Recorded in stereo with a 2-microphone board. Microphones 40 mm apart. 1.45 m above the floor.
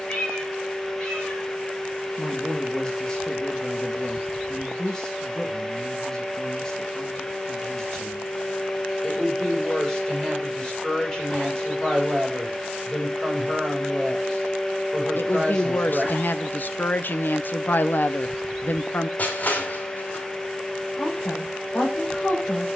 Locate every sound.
0.1 s a cat meowing: 25° left (ahead or behind), 5.5 m; by 1.5 s 10° left (ahead or behind), 6.5 m
2.2 s a man speaking: 15° left (ahead or behind), 1.9 m
9.0 s a woman speaking: 15° left (ahead or behind), 6.5 m
15.2 s a woman speaking: 55° left (ahead or behind), 1.1 m
19.2 s crushing: 45° left (ahead or behind), 3 m
21.0 s a woman speaking: 40° left (ahead or behind), 5 m